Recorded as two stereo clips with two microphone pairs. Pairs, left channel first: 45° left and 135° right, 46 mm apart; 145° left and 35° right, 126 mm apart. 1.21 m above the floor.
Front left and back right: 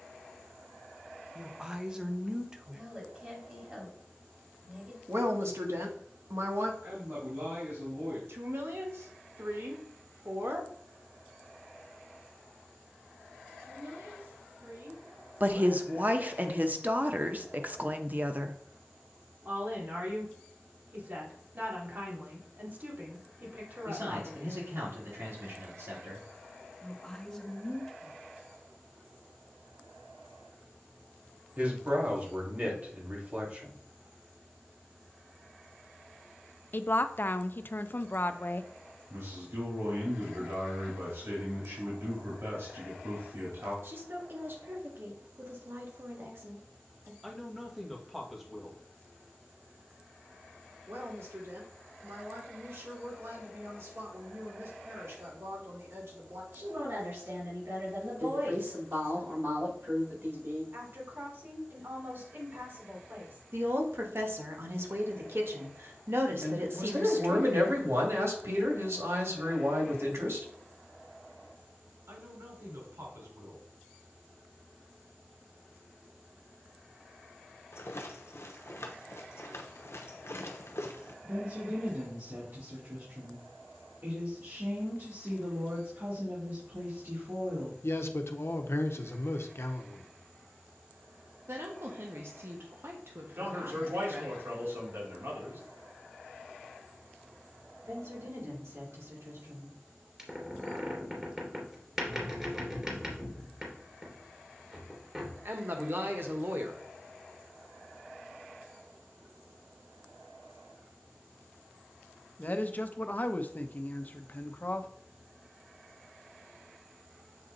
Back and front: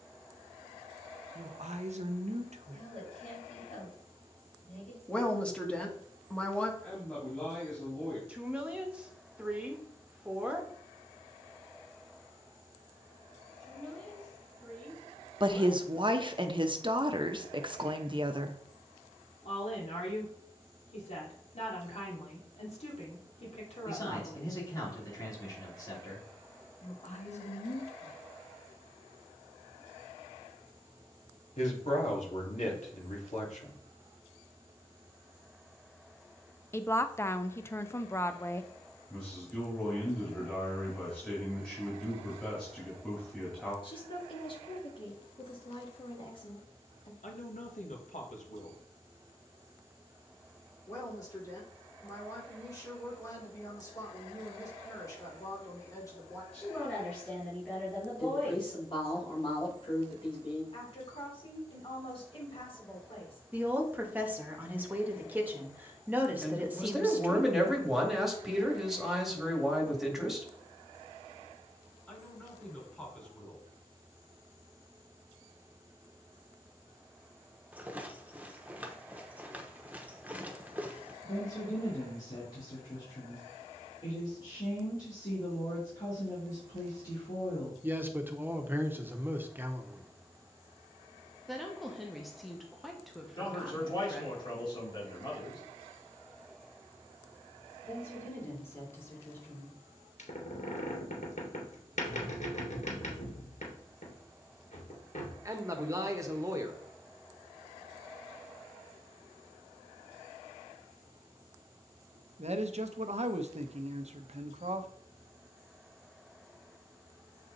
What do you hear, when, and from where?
1.4 s a woman speaking: 60° right, 0.9 m
2.7 s a woman speaking: 155° left, 3 m
5.1 s a woman speaking: 130° right, 1.5 m
6.8 s a man speaking: 130° right, 3.5 m
8.3 s a woman speaking: 110° right, 1.4 m
13.6 s a woman speaking: 130° right, 3.5 m
15.4 s a woman speaking: 85° right, 0.9 m
19.4 s a woman speaking: straight behind, 3 m
23.9 s a man speaking: 155° right, 3 m
26.8 s a woman speaking: 120° left, 1.5 m
31.6 s a man speaking: 170° left, 2 m
36.7 s a woman speaking: 75° left, 0.6 m
39.1 s a man speaking: 130° right, 3 m
43.8 s a woman speaking: 165° right, 2 m
47.2 s a man speaking: 140° left, 1.7 m
50.9 s a woman speaking: 150° right, 3.5 m
56.5 s a woman speaking: 130° right, 3.5 m
58.2 s a woman speaking: 165° right, 4.5 m
60.7 s a woman speaking: 170° right, 3 m
63.5 s a woman speaking: 110° right, 1.4 m
66.4 s a man speaking: 120° right, 2 m
72.1 s a man speaking: 135° right, 4 m
77.7 s a rattle: 45° left, 0.9 m
81.2 s a woman speaking: 160° right, 3 m
87.8 s a man speaking: 40° left, 0.9 m
91.5 s a woman speaking: 120° right, 1.0 m
93.4 s a man speaking: 160° right, 3 m
97.8 s a woman speaking: 145° right, 3.5 m
100.2 s a squeak: 145° left, 3 m
105.5 s a man speaking: 100° right, 1.2 m
112.4 s a man speaking: 5° right, 0.7 m